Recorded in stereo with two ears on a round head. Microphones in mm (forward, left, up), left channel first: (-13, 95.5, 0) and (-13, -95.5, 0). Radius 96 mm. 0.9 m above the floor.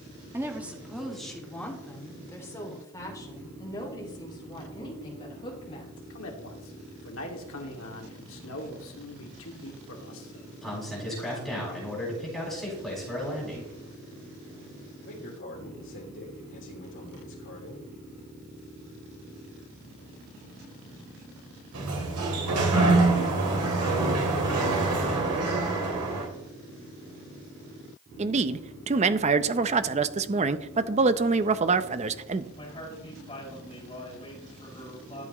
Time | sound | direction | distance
0.3 | a woman speaking | 10° right (ahead or behind) | 1.5 m
6.1 | a man speaking | 65° left (ahead or behind) | 2 m
10.6 | a man speaking | centre (ahead or behind) | 6 m
15.0 | a man speaking | 60° left (ahead or behind) | 3.5 m
21.7 | a sliding door | 85° right | 3 m
28.2 | a man speaking | 30° right (ahead or behind) | 0.6 m
32.6 | a man speaking | 25° left (ahead or behind) | 6 m